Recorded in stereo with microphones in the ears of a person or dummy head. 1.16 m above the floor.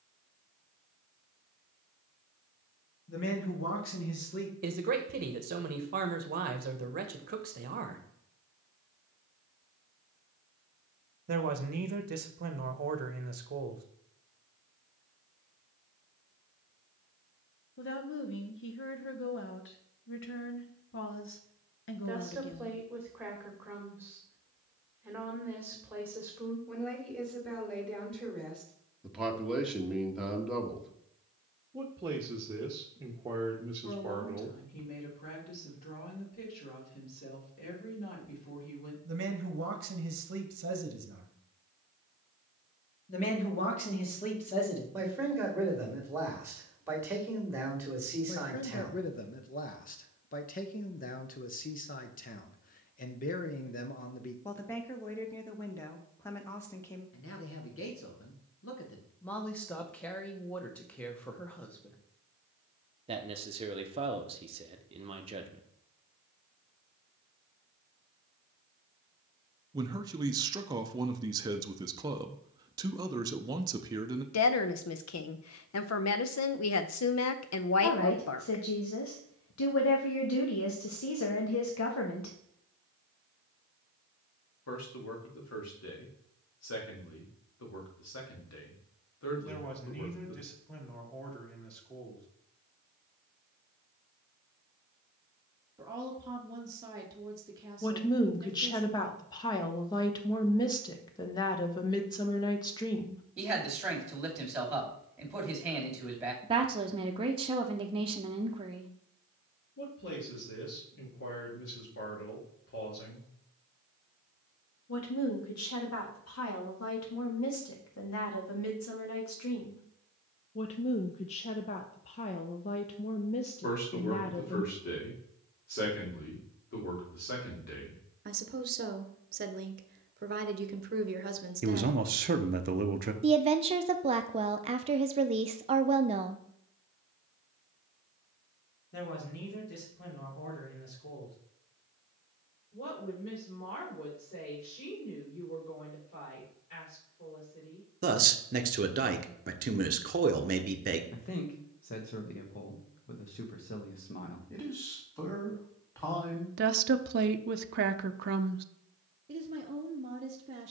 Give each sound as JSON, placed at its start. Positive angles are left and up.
{"t": 3.1, "sound": "a man speaking", "side_deg": 55, "distance_m": 1.6}
{"t": 4.6, "sound": "a man speaking", "side_deg": -50, "distance_m": 0.9}
{"t": 11.3, "sound": "a man speaking", "side_deg": -50, "distance_m": 0.8}
{"t": 17.8, "sound": "a woman speaking", "side_deg": 60, "distance_m": 0.9}
{"t": 22.1, "sound": "a woman speaking", "side_deg": -15, "distance_m": 1.8}
{"t": 26.7, "sound": "a woman speaking", "side_deg": 5, "distance_m": 2.5}
{"t": 29.0, "sound": "a man speaking", "side_deg": 0, "distance_m": 1.3}
{"t": 31.7, "sound": "a man speaking", "side_deg": -20, "distance_m": 1.0}
{"t": 33.8, "sound": "a woman speaking", "side_deg": 50, "distance_m": 3.0}
{"t": 39.0, "sound": "a man speaking", "side_deg": -50, "distance_m": 1.0}
{"t": 43.1, "sound": "a man speaking", "side_deg": 40, "distance_m": 1.8}
{"t": 44.9, "sound": "a man speaking", "side_deg": -15, "distance_m": 1.7}
{"t": 48.3, "sound": "a man speaking", "side_deg": 45, "distance_m": 0.8}
{"t": 54.5, "sound": "a woman speaking", "side_deg": 15, "distance_m": 0.9}
{"t": 57.1, "sound": "a man speaking", "side_deg": 70, "distance_m": 1.5}
{"t": 59.2, "sound": "a woman speaking", "side_deg": 10, "distance_m": 1.1}
{"t": 63.1, "sound": "a man speaking", "side_deg": -30, "distance_m": 0.7}
{"t": 69.7, "sound": "a man speaking", "side_deg": -15, "distance_m": 0.6}
{"t": 74.3, "sound": "a woman speaking", "side_deg": 80, "distance_m": 0.6}
{"t": 77.8, "sound": "a woman speaking", "side_deg": 75, "distance_m": 1.1}
{"t": 84.7, "sound": "a man speaking", "side_deg": 80, "distance_m": 1.9}
{"t": 89.5, "sound": "a man speaking", "side_deg": 10, "distance_m": 1.9}
{"t": 95.8, "sound": "a woman speaking", "side_deg": -15, "distance_m": 0.9}
{"t": 97.8, "sound": "a woman speaking", "side_deg": 25, "distance_m": 1.0}
{"t": 103.4, "sound": "a man speaking", "side_deg": -10, "distance_m": 2.5}
{"t": 106.4, "sound": "a woman speaking", "side_deg": -25, "distance_m": 0.8}
{"t": 109.8, "sound": "a man speaking", "side_deg": 65, "distance_m": 2.5}
{"t": 114.9, "sound": "a woman speaking", "side_deg": 85, "distance_m": 1.8}
{"t": 120.5, "sound": "a woman speaking", "side_deg": 35, "distance_m": 0.5}
{"t": 123.6, "sound": "a man speaking", "side_deg": 50, "distance_m": 2.5}
{"t": 128.2, "sound": "a woman speaking", "side_deg": -45, "distance_m": 0.8}
{"t": 131.6, "sound": "a man speaking", "side_deg": -40, "distance_m": 0.6}
{"t": 133.2, "sound": "a woman speaking", "side_deg": -30, "distance_m": 0.6}
{"t": 138.9, "sound": "a man speaking", "side_deg": 65, "distance_m": 2.5}
{"t": 142.7, "sound": "a woman speaking", "side_deg": 50, "distance_m": 3.5}
{"t": 148.0, "sound": "a man speaking", "side_deg": -40, "distance_m": 0.7}
{"t": 151.1, "sound": "a man speaking", "side_deg": 40, "distance_m": 1.2}
{"t": 154.5, "sound": "a man speaking", "side_deg": 15, "distance_m": 2.0}
{"t": 156.6, "sound": "a woman speaking", "side_deg": -50, "distance_m": 0.5}
{"t": 159.3, "sound": "a woman speaking", "side_deg": -35, "distance_m": 0.8}